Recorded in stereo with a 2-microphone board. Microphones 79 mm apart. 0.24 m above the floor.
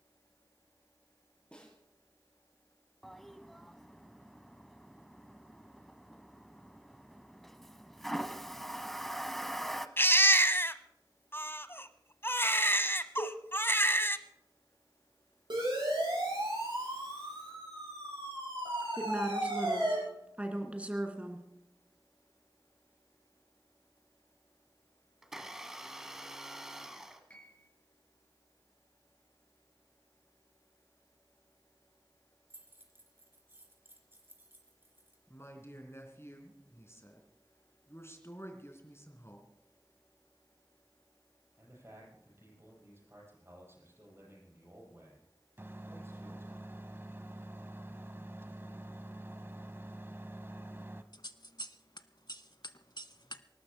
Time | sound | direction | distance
1.5 | a snare drum | 15° left (ahead or behind) | 5.5 m
3.0 | a toilet flushing | 5° left (ahead or behind) | 0.8 m
10.0 | a baby crying | 30° left (ahead or behind) | 0.7 m
13.2 | a cowbell | 65° right (ahead or behind) | 8 m
15.5 | a siren | 75° right (ahead or behind) | 9.5 m
19.0 | a woman speaking | 15° right (ahead or behind) | 2 m
25.2 | a blender | 5° right (ahead or behind) | 1.4 m
27.3 | a piano | 15° left (ahead or behind) | 4.5 m
32.5 | keys jangling | 25° right (ahead or behind) | 3 m
35.3 | a man speaking | 35° left (ahead or behind) | 3 m
41.6 | a man speaking | 35° right (ahead or behind) | 7 m
45.6 | a microwave | 30° right (ahead or behind) | 1.0 m
51.1 | scissors | 65° left (ahead or behind) | 0.6 m